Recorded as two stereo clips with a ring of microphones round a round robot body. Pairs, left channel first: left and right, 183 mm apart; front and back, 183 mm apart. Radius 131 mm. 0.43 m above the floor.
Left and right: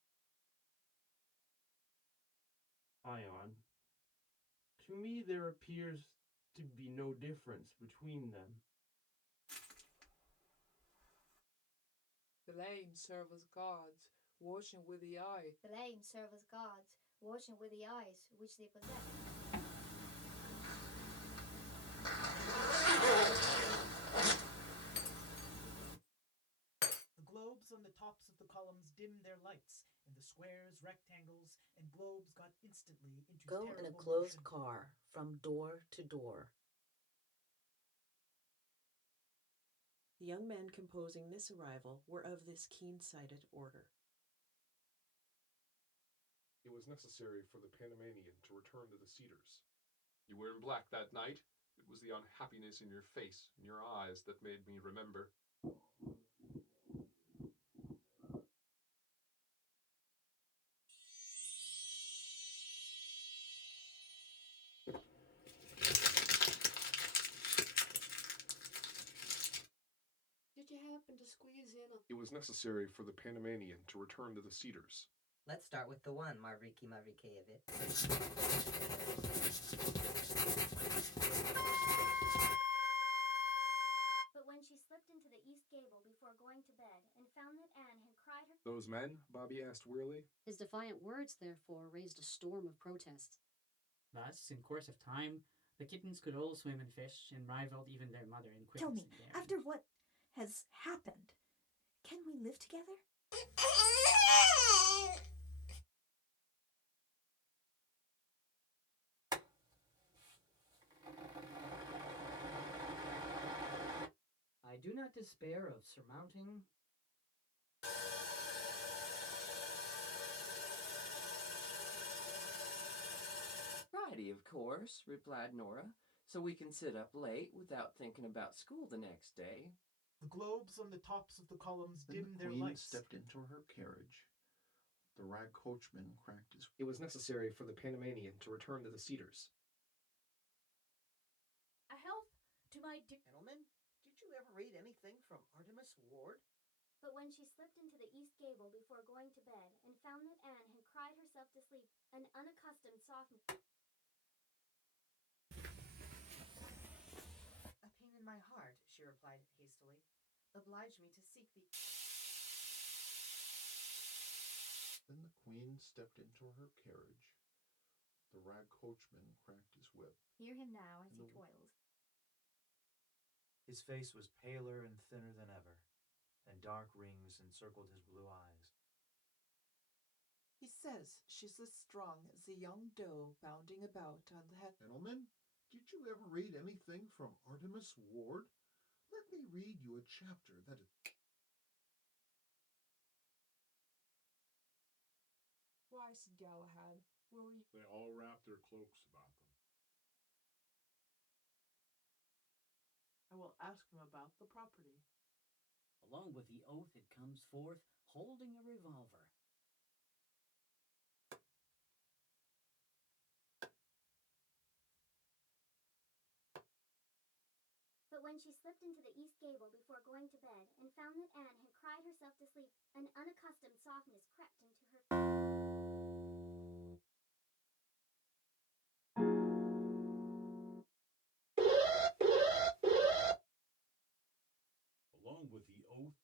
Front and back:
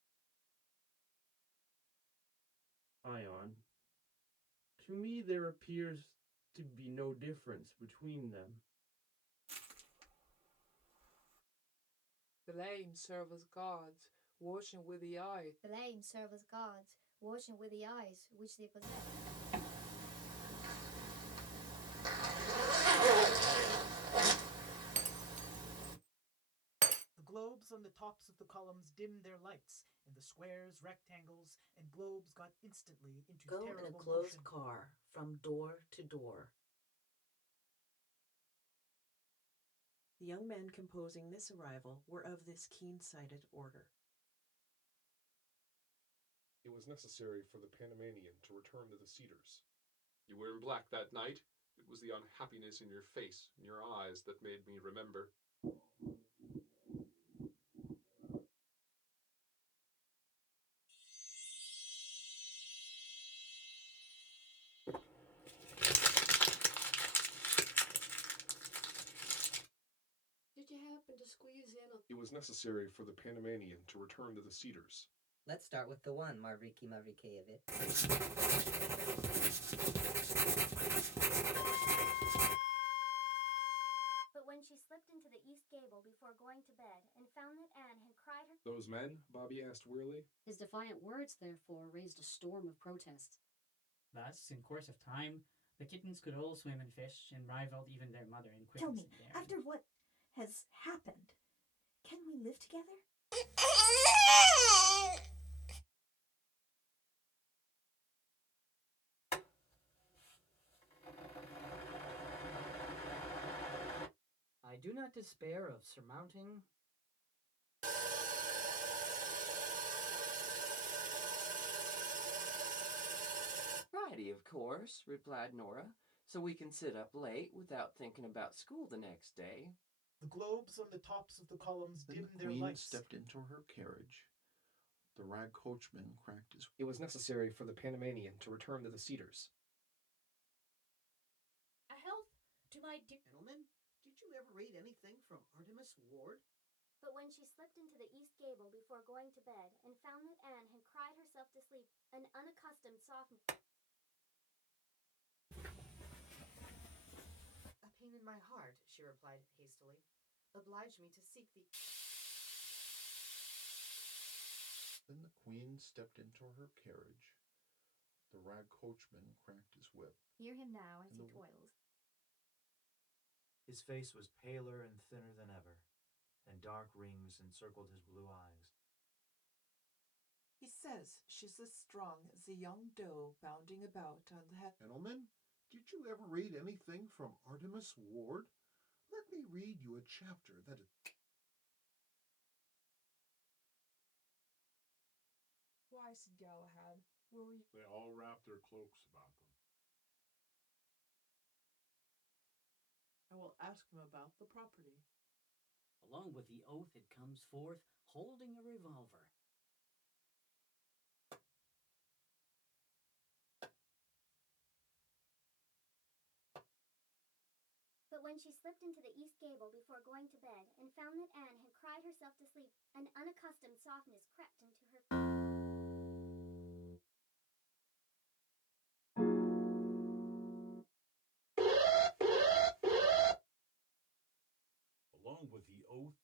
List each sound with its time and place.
3.0 s a man speaking: straight behind, 1.5 m
9.5 s crushing: 170° left, 1.1 m
12.5 s a woman speaking: 75° left, 0.9 m
15.6 s a woman speaking: 175° left, 1.2 m
18.8 s a zipper: 140° left, 1.4 m
25.0 s breaking glass: 130° left, 0.6 m
27.2 s a man speaking: 95° left, 1.4 m
33.5 s a woman speaking: 25° right, 1.1 m
40.2 s a woman speaking: 60° right, 0.8 m
46.6 s a man speaking: 160° left, 1.2 m
50.3 s a man speaking: 140° left, 1.3 m
55.6 s tapping: 175° left, 1.4 m
60.9 s a chime: 25° right, 1.1 m
64.9 s crumpling: 75° left, 0.9 m
70.6 s a woman speaking: 55° left, 1.7 m
72.1 s a man speaking: 15° left, 0.8 m
75.5 s a man speaking: 175° right, 1.5 m
77.7 s writing: 130° left, 0.7 m
81.5 s a flute: 15° right, 0.7 m
84.3 s a woman speaking: 70° left, 1.4 m
88.7 s a man speaking: 20° left, 0.9 m
90.5 s a woman speaking: 10° left, 1.0 m
94.1 s a man speaking: 35° right, 1.7 m
98.8 s a woman speaking: straight ahead, 0.8 m
103.3 s a baby crying: 90° left, 0.8 m
109.3 s boiling: 35° right, 1.7 m
114.6 s a man speaking: 140° left, 1.4 m
117.8 s sawing: 130° left, 0.9 m
123.9 s a woman speaking: 50° left, 0.8 m
130.2 s a man speaking: 155° right, 1.6 m
132.1 s a man speaking: 150° left, 0.9 m
136.8 s a man speaking: 175° left, 0.8 m
141.9 s a woman speaking: 155° left, 1.6 m
143.2 s a man speaking: 170° right, 1.5 m
147.0 s a woman speaking: 130° left, 1.2 m
153.5 s boiling: 120° left, 0.6 m
155.5 s footsteps: 105° right, 0.6 m; by 157.7 s 10° left, 1.1 m
157.8 s a man speaking: 140° left, 1.3 m
161.7 s frying: 45° right, 1.0 m
165.1 s a man speaking: 160° left, 1.2 m
170.4 s a woman speaking: 135° left, 0.7 m
173.7 s a man speaking: 55° right, 1.2 m
180.6 s a woman speaking: 55° left, 1.2 m
184.8 s a man speaking: 125° left, 0.8 m
191.0 s a finger snap: 70° right, 1.0 m
195.9 s a woman speaking: 30° right, 1.5 m
197.7 s a man speaking: 50° right, 1.1 m
203.3 s a woman speaking: 170° left, 1.0 m
206.0 s a man speaking: 85° left, 1.1 m
211.3 s chopping: 110° right, 0.8 m
218.1 s a woman speaking: 160° left, 1.2 m
225.1 s a guitar: 10° right, 0.8 m
229.2 s a piano: straight ahead, 1.5 m
231.6 s an alarm: 135° right, 1.8 m
235.1 s a man speaking: 150° right, 1.2 m